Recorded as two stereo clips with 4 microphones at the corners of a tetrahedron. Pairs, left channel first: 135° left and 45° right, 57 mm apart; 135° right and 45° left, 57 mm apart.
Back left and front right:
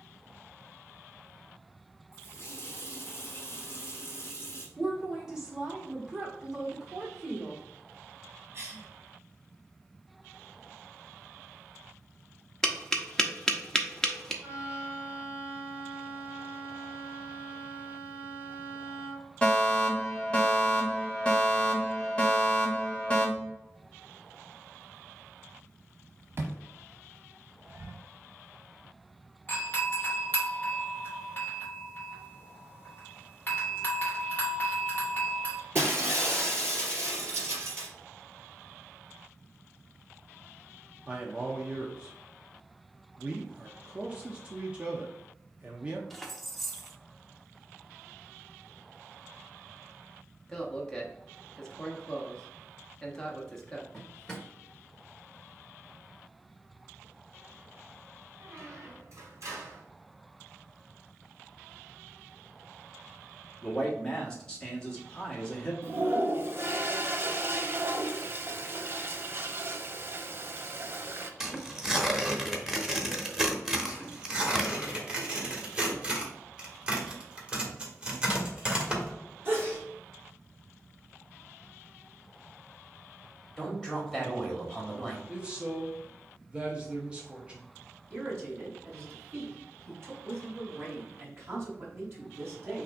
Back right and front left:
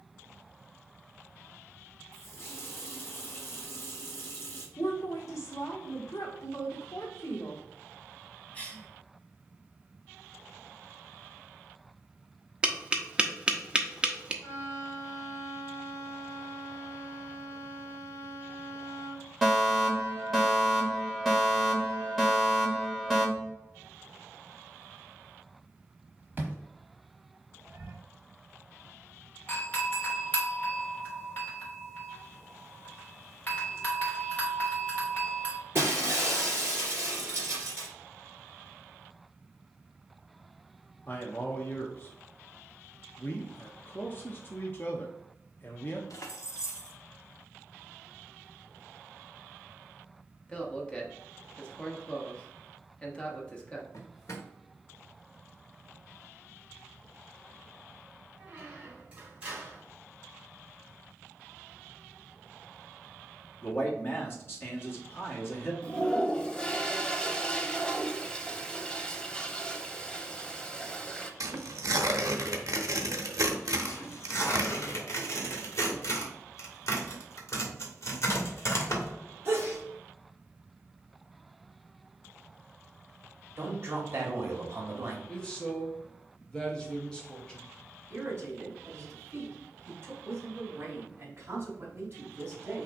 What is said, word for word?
We're going to slide in the brook below the cornfield. I am all ears. We are closest to each other, and we are... Philip looked at his torn clothes and thought with disgust. The white mast stands as high as a hip. Don't drop that oil upon the blanket. If so, that is their misfortune. Irritated at his defeat, he took with him the rain, and consequently to this day,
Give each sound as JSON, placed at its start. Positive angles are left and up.
{"t": 2.1, "sound": "a running tap", "azimuth_deg": -175, "distance_m": 1.5}
{"t": 4.8, "sound": "a woman speaking", "azimuth_deg": -120, "distance_m": 1.6}
{"t": 8.5, "sound": "a cough", "azimuth_deg": -75, "distance_m": 1.7}
{"t": 12.6, "sound": "tapping", "azimuth_deg": 80, "distance_m": 0.7}
{"t": 14.4, "sound": "a violin", "azimuth_deg": -100, "distance_m": 1.1}
{"t": 19.4, "sound": "a fire alarm", "azimuth_deg": 145, "distance_m": 1.5}
{"t": 23.4, "sound": "a thud", "azimuth_deg": -10, "distance_m": 1.1}
{"t": 29.5, "sound": "a doorbell", "azimuth_deg": 180, "distance_m": 2.5}
{"t": 35.8, "sound": "breaking glass", "azimuth_deg": 5, "distance_m": 2.5}
{"t": 41.1, "sound": "a man speaking", "azimuth_deg": -105, "distance_m": 0.6}
{"t": 46.1, "sound": "keys jangling", "azimuth_deg": -135, "distance_m": 0.7}
{"t": 50.5, "sound": "a man speaking", "azimuth_deg": -170, "distance_m": 1.0}
{"t": 53.9, "sound": "a drawer", "azimuth_deg": -145, "distance_m": 1.2}
{"t": 58.4, "sound": "a squeak", "azimuth_deg": -20, "distance_m": 2.5}
{"t": 63.6, "sound": "a man speaking", "azimuth_deg": -155, "distance_m": 1.6}
{"t": 65.8, "sound": "a toilet flushing", "azimuth_deg": -65, "distance_m": 0.6}
{"t": 71.4, "sound": "tearing paper", "azimuth_deg": 35, "distance_m": 0.9}
{"t": 73.9, "sound": "tearing paper", "azimuth_deg": -115, "distance_m": 1.7}
{"t": 79.5, "sound": "a sneeze", "azimuth_deg": 5, "distance_m": 2.0}
{"t": 83.6, "sound": "a man speaking", "azimuth_deg": 35, "distance_m": 1.5}
{"t": 85.3, "sound": "a man speaking", "azimuth_deg": -80, "distance_m": 1.0}
{"t": 88.1, "sound": "a man speaking", "azimuth_deg": -5, "distance_m": 2.5}